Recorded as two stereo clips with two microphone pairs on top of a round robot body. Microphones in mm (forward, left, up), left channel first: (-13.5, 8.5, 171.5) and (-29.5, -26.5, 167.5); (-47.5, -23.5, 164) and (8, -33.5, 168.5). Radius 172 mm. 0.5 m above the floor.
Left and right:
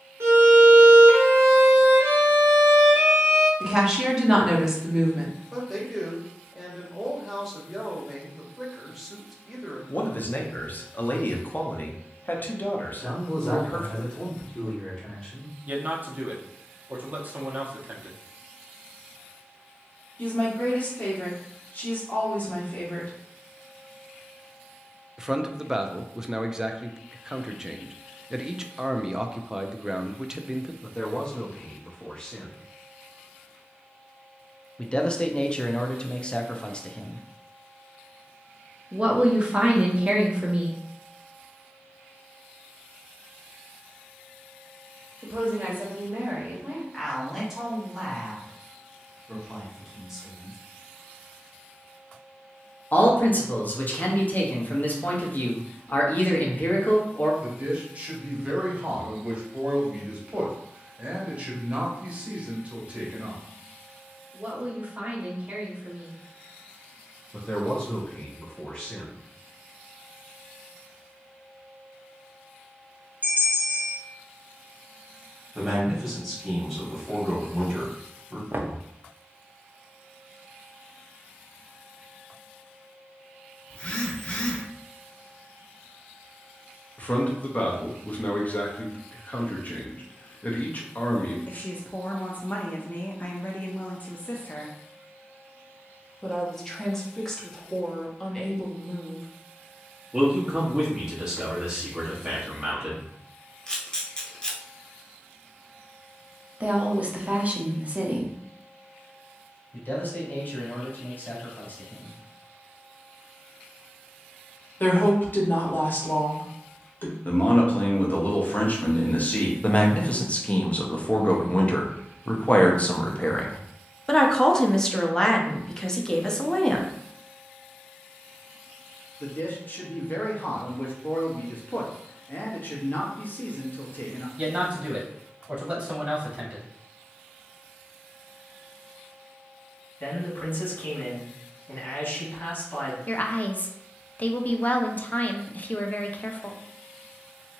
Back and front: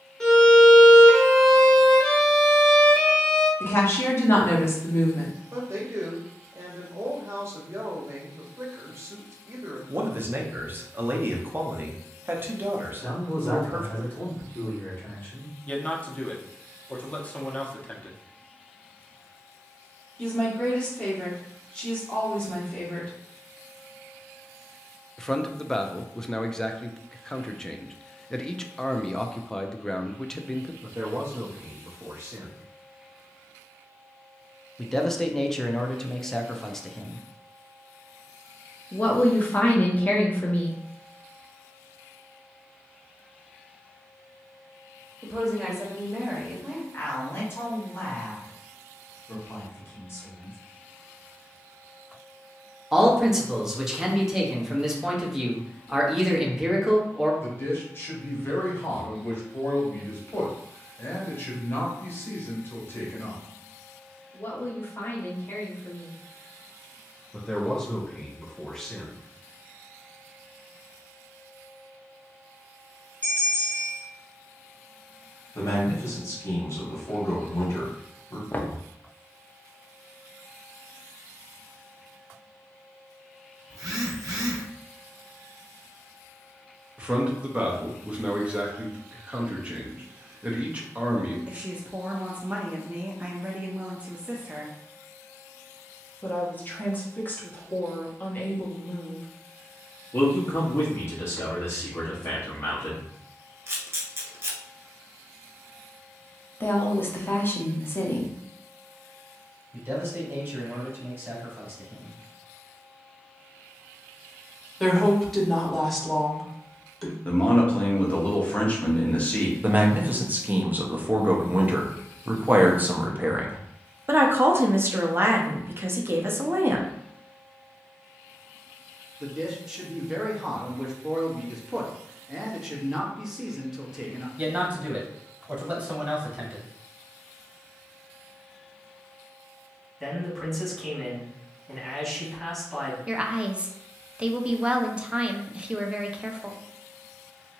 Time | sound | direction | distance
0.2 | a violin | 110° right | 1.0 m
3.6 | a woman speaking | straight behind | 1.4 m
5.5 | a man speaking | 30° right | 1.2 m
9.9 | a man speaking | 35° left | 0.9 m
13.0 | a man speaking | 135° left | 2.0 m
15.7 | a man speaking | 135° right | 1.1 m
20.2 | a woman speaking | 115° left | 1.6 m
25.2 | a man speaking | 140° right | 0.6 m
30.8 | a man speaking | 5° left | 0.8 m
34.8 | a man speaking | 110° left | 0.7 m
38.9 | a woman speaking | 155° right | 0.9 m
45.2 | a woman speaking | 95° right | 1.4 m
46.9 | a man speaking | 170° left | 1.6 m
52.9 | a man speaking | 70° left | 1.3 m
57.4 | a man speaking | 160° right | 1.8 m
64.3 | a woman speaking | 155° right | 1.6 m
67.3 | a man speaking | 120° left | 1.2 m
73.2 | a bell | 135° right | 1.6 m
75.5 | a man speaking | 160° left | 1.6 m
78.5 | knocking | 135° right | 0.7 m
83.7 | a phone buzzing | 5° left | 0.9 m
87.0 | a man speaking | 50° left | 1.1 m
91.5 | a woman speaking | 45° left | 0.7 m
96.2 | a woman speaking | 145° left | 1.4 m
100.1 | a man speaking | 175° right | 1.3 m
103.7 | a camera shutter | 5° right | 1.2 m
106.6 | a woman speaking | 155° right | 1.1 m
109.7 | a man speaking | 35° left | 1.8 m
114.8 | a woman speaking | 90° left | 1.6 m
117.2 | a man speaking | 110° left | 1.1 m
119.6 | a man speaking | 30° left | 0.9 m
124.1 | a woman speaking | 10° right | 0.9 m
129.2 | a man speaking | 70° left | 1.3 m
134.4 | a man speaking | 70° right | 1.8 m
140.0 | a man speaking | 90° left | 1.8 m
143.1 | a woman speaking | 55° left | 0.7 m